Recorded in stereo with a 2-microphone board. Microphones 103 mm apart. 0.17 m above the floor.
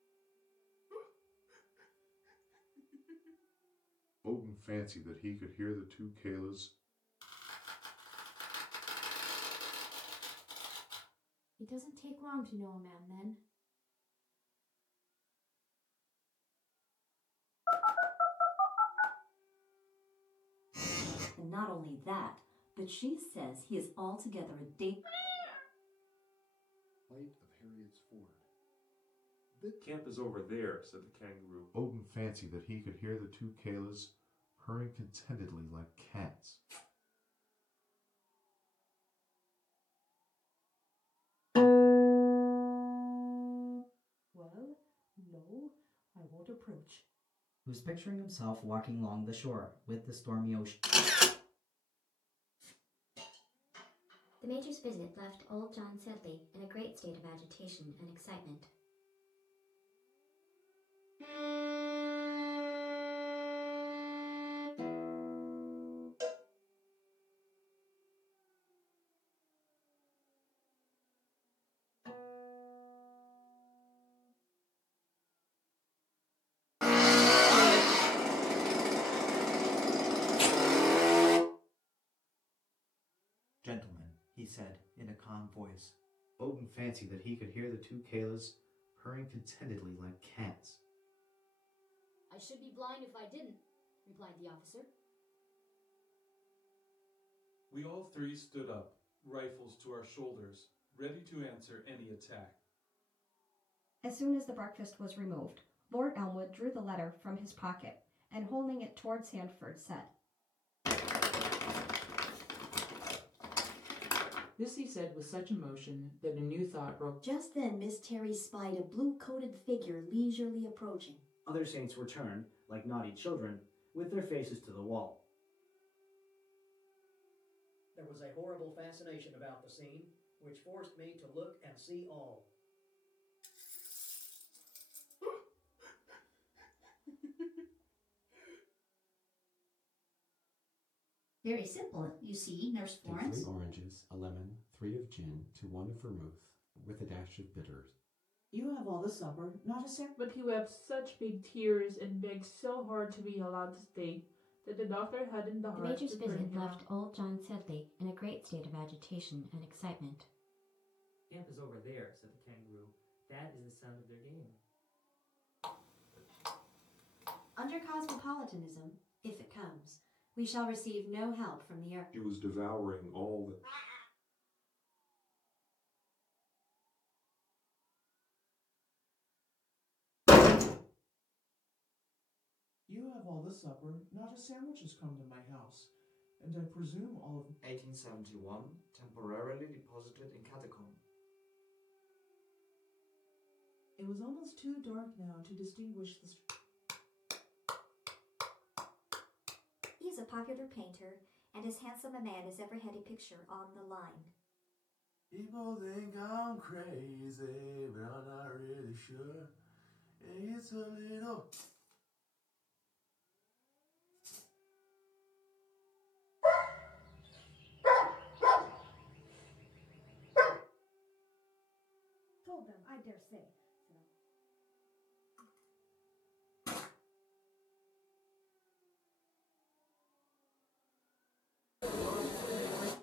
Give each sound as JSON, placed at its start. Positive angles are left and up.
{"t": 0.9, "sound": "a giggle", "side_deg": -25, "distance_m": 1.3}
{"t": 4.2, "sound": "a man speaking", "side_deg": -10, "distance_m": 1.5}
{"t": 7.2, "sound": "a squeak", "side_deg": 50, "distance_m": 1.6}
{"t": 11.6, "sound": "a woman speaking", "side_deg": -25, "distance_m": 1.0}
{"t": 17.7, "sound": "a phone buzzing", "side_deg": 45, "distance_m": 0.9}
{"t": 21.4, "sound": "a woman speaking", "side_deg": 25, "distance_m": 1.7}
{"t": 25.0, "sound": "a cat meowing", "side_deg": 55, "distance_m": 1.3}
{"t": 27.1, "sound": "a man speaking", "side_deg": 15, "distance_m": 1.0}
{"t": 29.8, "sound": "a man speaking", "side_deg": 15, "distance_m": 1.3}
{"t": 31.7, "sound": "a man speaking", "side_deg": -20, "distance_m": 1.2}
{"t": 36.7, "sound": "tearing paper", "side_deg": 35, "distance_m": 1.2}
{"t": 41.5, "sound": "a guitar", "side_deg": 50, "distance_m": 1.2}
{"t": 44.3, "sound": "a woman speaking", "side_deg": -20, "distance_m": 1.0}
{"t": 47.7, "sound": "a man speaking", "side_deg": -25, "distance_m": 1.1}
{"t": 50.8, "sound": "a camera shutter", "side_deg": -5, "distance_m": 0.8}
{"t": 52.6, "sound": "a hiss", "side_deg": 45, "distance_m": 2.0}
{"t": 54.4, "sound": "a woman speaking", "side_deg": 30, "distance_m": 1.8}
{"t": 61.2, "sound": "a violin", "side_deg": -15, "distance_m": 1.8}
{"t": 64.8, "sound": "a guitar", "side_deg": 70, "distance_m": 1.0}
{"t": 66.2, "sound": "a cowbell", "side_deg": -35, "distance_m": 0.7}
{"t": 72.0, "sound": "a guitar", "side_deg": 45, "distance_m": 2.0}
{"t": 76.8, "sound": "a drill", "side_deg": 0, "distance_m": 1.7}
{"t": 80.4, "sound": "tearing paper", "side_deg": 70, "distance_m": 1.3}
{"t": 83.6, "sound": "a man speaking", "side_deg": -15, "distance_m": 1.0}
{"t": 86.4, "sound": "a man speaking", "side_deg": 20, "distance_m": 2.0}
{"t": 92.3, "sound": "a woman speaking", "side_deg": 30, "distance_m": 1.2}
{"t": 97.7, "sound": "a man speaking", "side_deg": 45, "distance_m": 1.8}
{"t": 104.0, "sound": "a woman speaking", "side_deg": -15, "distance_m": 1.7}
{"t": 110.8, "sound": "crumpling", "side_deg": 35, "distance_m": 0.7}
{"t": 114.6, "sound": "a woman speaking", "side_deg": -20, "distance_m": 1.4}
{"t": 117.2, "sound": "a woman speaking", "side_deg": 0, "distance_m": 1.6}
{"t": 121.5, "sound": "a man speaking", "side_deg": 30, "distance_m": 1.9}
{"t": 128.0, "sound": "a man speaking", "side_deg": 25, "distance_m": 1.7}
{"t": 133.4, "sound": "a dropped coin", "side_deg": 50, "distance_m": 1.1}
{"t": 135.2, "sound": "a giggle", "side_deg": 60, "distance_m": 1.7}
{"t": 141.4, "sound": "a woman speaking", "side_deg": 40, "distance_m": 2.5}
{"t": 143.0, "sound": "a man speaking", "side_deg": -20, "distance_m": 1.1}
{"t": 148.5, "sound": "a woman speaking", "side_deg": 40, "distance_m": 1.9}
{"t": 150.2, "sound": "a woman speaking", "side_deg": 30, "distance_m": 1.2}
{"t": 155.8, "sound": "a woman speaking", "side_deg": -15, "distance_m": 1.7}
{"t": 161.3, "sound": "a man speaking", "side_deg": 40, "distance_m": 2.0}
{"t": 165.6, "sound": "a running tap", "side_deg": -10, "distance_m": 0.8}
{"t": 167.6, "sound": "a woman speaking", "side_deg": 15, "distance_m": 2.0}
{"t": 172.1, "sound": "a man speaking", "side_deg": 20, "distance_m": 1.2}
{"t": 173.6, "sound": "a cat meowing", "side_deg": 50, "distance_m": 1.6}
{"t": 180.3, "sound": "a door slam", "side_deg": 30, "distance_m": 1.3}
{"t": 182.9, "sound": "a woman speaking", "side_deg": 55, "distance_m": 1.9}
{"t": 187.6, "sound": "a man speaking", "side_deg": 25, "distance_m": 1.3}
{"t": 194.0, "sound": "a woman speaking", "side_deg": 30, "distance_m": 1.7}
{"t": 196.5, "sound": "a clap", "side_deg": -30, "distance_m": 0.9}
{"t": 200.0, "sound": "a woman speaking", "side_deg": 20, "distance_m": 1.6}
{"t": 205.3, "sound": "singing", "side_deg": 35, "distance_m": 1.9}
{"t": 211.5, "sound": "crumpling", "side_deg": 25, "distance_m": 1.2}
{"t": 216.4, "sound": "a dog barking", "side_deg": 50, "distance_m": 1.8}
{"t": 222.4, "sound": "a woman speaking", "side_deg": 40, "distance_m": 1.8}
{"t": 225.4, "sound": "crushing", "side_deg": 40, "distance_m": 1.1}
{"t": 231.8, "sound": "frying", "side_deg": 55, "distance_m": 0.8}